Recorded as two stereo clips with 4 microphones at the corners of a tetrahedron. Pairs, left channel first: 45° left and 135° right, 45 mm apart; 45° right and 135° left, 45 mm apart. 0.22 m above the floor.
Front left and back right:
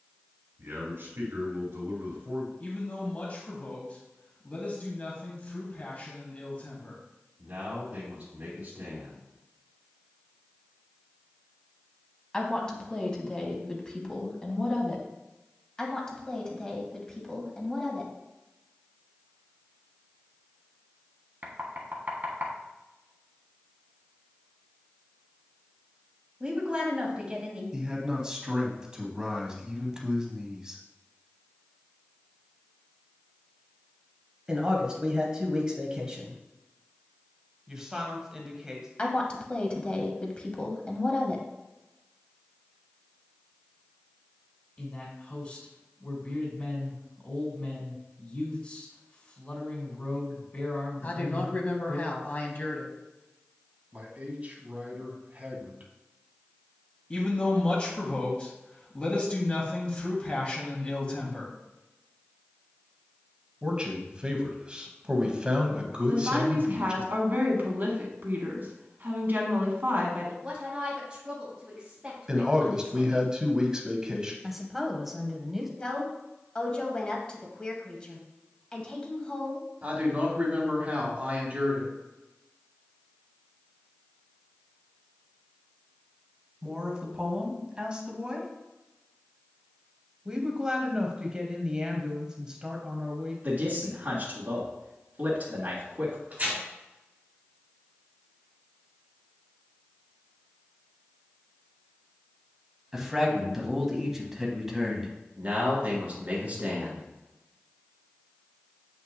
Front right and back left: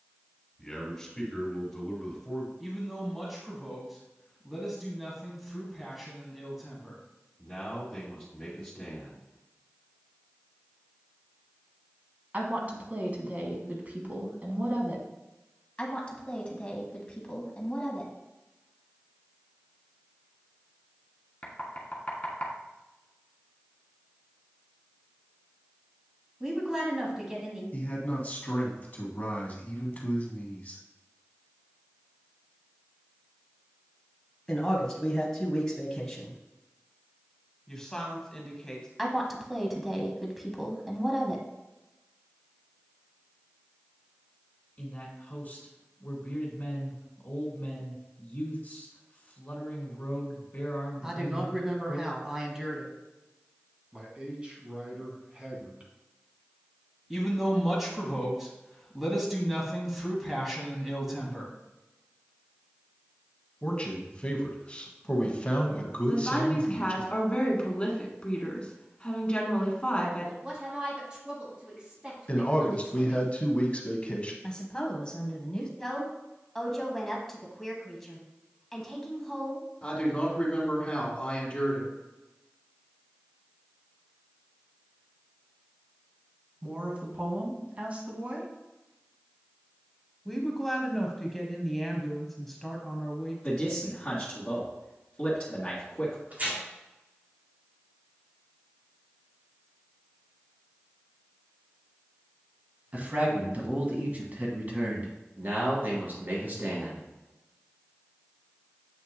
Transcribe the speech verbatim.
The average speaker will deliver the fourth. Even though much provoked, let us do nothing through passion and ill temper. Now they must make a stand. I want to play today, good people, and what of it? I want to play today, good people, and what of it? We were glad enough to get in the... He had not strength to rise even to his knees. In August, we had two weeks vacation. Your silence indicates... I want to play today, good people, and what of it? In that host were bearded men, old men, youths, fluttering robed, bare-armed women. I do not remember how I endured it. By H. Rider Haggard. Even though much provoked, let us do nothing through passion and ill temper. Fortune favored us, for we found a good the Siamese cats are very prolific breeders, having generally five at... What had I but trouble to expect? In August, we had two weeks vacation. I suppose, under the new... So, Ojo went up to the queer creature, and taking hold... I do not remember how I endured it. More of the poem? Asked the boy. We were glad enough to get in the ambulance and start on our way. The Dissen hunched low, flipped the knife quickly. A fragment of old Egypt had returned. Now they must make a stand.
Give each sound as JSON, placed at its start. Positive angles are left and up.
{"t": 0.6, "sound": "a man speaking", "azimuth_deg": -130, "distance_m": 3.0}
{"t": 2.6, "sound": "a man speaking", "azimuth_deg": 45, "distance_m": 1.4}
{"t": 7.4, "sound": "a man speaking", "azimuth_deg": -125, "distance_m": 2.0}
{"t": 12.3, "sound": "a woman speaking", "azimuth_deg": 110, "distance_m": 1.4}
{"t": 15.8, "sound": "a woman speaking", "azimuth_deg": -10, "distance_m": 1.4}
{"t": 21.4, "sound": "knocking", "azimuth_deg": -100, "distance_m": 1.4}
{"t": 26.4, "sound": "a woman speaking", "azimuth_deg": -170, "distance_m": 1.6}
{"t": 27.7, "sound": "a man speaking", "azimuth_deg": -70, "distance_m": 1.4}
{"t": 34.5, "sound": "a man speaking", "azimuth_deg": -100, "distance_m": 1.0}
{"t": 37.7, "sound": "a woman speaking", "azimuth_deg": -95, "distance_m": 1.3}
{"t": 39.0, "sound": "a woman speaking", "azimuth_deg": 50, "distance_m": 1.0}
{"t": 44.8, "sound": "a man speaking", "azimuth_deg": 0, "distance_m": 2.5}
{"t": 51.0, "sound": "a man speaking", "azimuth_deg": 65, "distance_m": 1.2}
{"t": 53.9, "sound": "a man speaking", "azimuth_deg": -170, "distance_m": 1.7}
{"t": 57.1, "sound": "a man speaking", "azimuth_deg": 55, "distance_m": 1.5}
{"t": 63.6, "sound": "a man speaking", "azimuth_deg": -85, "distance_m": 1.1}
{"t": 66.1, "sound": "a woman speaking", "azimuth_deg": -110, "distance_m": 1.6}
{"t": 70.4, "sound": "a woman speaking", "azimuth_deg": -175, "distance_m": 1.6}
{"t": 72.3, "sound": "a man speaking", "azimuth_deg": -75, "distance_m": 1.1}
{"t": 74.4, "sound": "a woman speaking", "azimuth_deg": -60, "distance_m": 1.0}
{"t": 75.8, "sound": "a woman speaking", "azimuth_deg": 30, "distance_m": 1.3}
{"t": 79.8, "sound": "a man speaking", "azimuth_deg": -100, "distance_m": 1.9}
{"t": 86.6, "sound": "a woman speaking", "azimuth_deg": 170, "distance_m": 1.5}
{"t": 90.2, "sound": "a woman speaking", "azimuth_deg": -125, "distance_m": 1.0}
{"t": 93.4, "sound": "a man speaking", "azimuth_deg": -120, "distance_m": 1.9}
{"t": 96.3, "sound": "tearing paper", "azimuth_deg": 180, "distance_m": 3.0}
{"t": 102.9, "sound": "a man speaking", "azimuth_deg": 150, "distance_m": 1.5}
{"t": 105.4, "sound": "a man speaking", "azimuth_deg": 175, "distance_m": 2.5}